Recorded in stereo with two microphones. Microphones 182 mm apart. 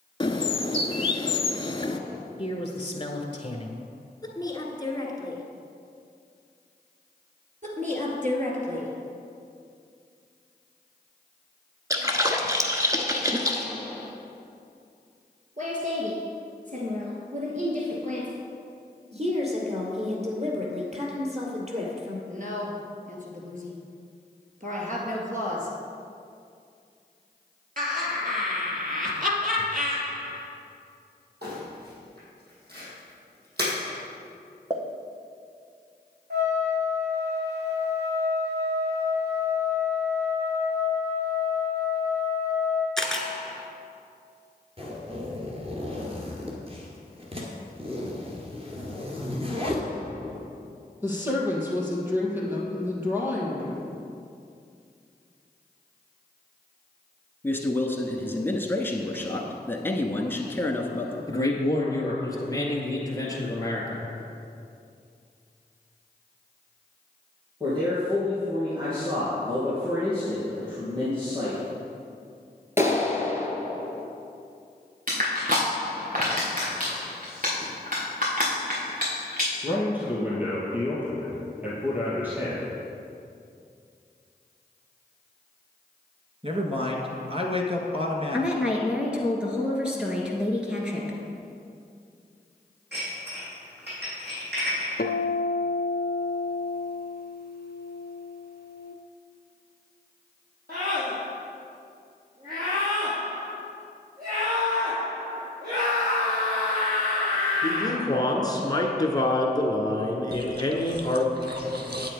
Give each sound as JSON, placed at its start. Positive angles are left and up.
{"t": 0.2, "sound": "a bird", "side_deg": 30, "distance_m": 0.6}
{"t": 2.4, "sound": "a man speaking", "side_deg": 30, "distance_m": 1.2}
{"t": 4.2, "sound": "a woman speaking", "side_deg": 25, "distance_m": 1.4}
{"t": 7.6, "sound": "a woman speaking", "side_deg": -45, "distance_m": 2.5}
{"t": 11.9, "sound": "a splash", "side_deg": -20, "distance_m": 1.0}
{"t": 15.6, "sound": "a woman speaking", "side_deg": -45, "distance_m": 1.6}
{"t": 19.1, "sound": "a woman speaking", "side_deg": -40, "distance_m": 2.5}
{"t": 22.3, "sound": "a woman speaking", "side_deg": -50, "distance_m": 2.0}
{"t": 27.8, "sound": "laughter", "side_deg": -55, "distance_m": 3.0}
{"t": 31.4, "sound": "crumpling", "side_deg": -70, "distance_m": 4.0}
{"t": 34.7, "sound": "a pop", "side_deg": -25, "distance_m": 1.4}
{"t": 36.3, "sound": "a trumpet", "side_deg": -80, "distance_m": 1.7}
{"t": 43.0, "sound": "a camera shutter", "side_deg": 5, "distance_m": 1.1}
{"t": 44.8, "sound": "a zipper", "side_deg": -35, "distance_m": 2.0}
{"t": 51.0, "sound": "a woman speaking", "side_deg": -10, "distance_m": 2.5}
{"t": 57.4, "sound": "a man speaking", "side_deg": 15, "distance_m": 1.2}
{"t": 61.3, "sound": "a man speaking", "side_deg": 20, "distance_m": 2.0}
{"t": 67.6, "sound": "a man speaking", "side_deg": -30, "distance_m": 4.0}
{"t": 72.8, "sound": "a clap", "side_deg": -15, "distance_m": 1.5}
{"t": 75.1, "sound": "crushing", "side_deg": -55, "distance_m": 4.0}
{"t": 79.6, "sound": "a man speaking", "side_deg": -10, "distance_m": 2.5}
{"t": 86.4, "sound": "a man speaking", "side_deg": -35, "distance_m": 1.4}
{"t": 88.3, "sound": "a woman speaking", "side_deg": -5, "distance_m": 1.4}
{"t": 92.9, "sound": "dishes clattering", "side_deg": -75, "distance_m": 4.0}
{"t": 95.0, "sound": "a guitar", "side_deg": 70, "distance_m": 1.0}
{"t": 100.7, "sound": "a scream", "side_deg": -65, "distance_m": 3.0}
{"t": 107.6, "sound": "a man speaking", "side_deg": 25, "distance_m": 1.2}
{"t": 110.3, "sound": "chewing", "side_deg": -75, "distance_m": 0.8}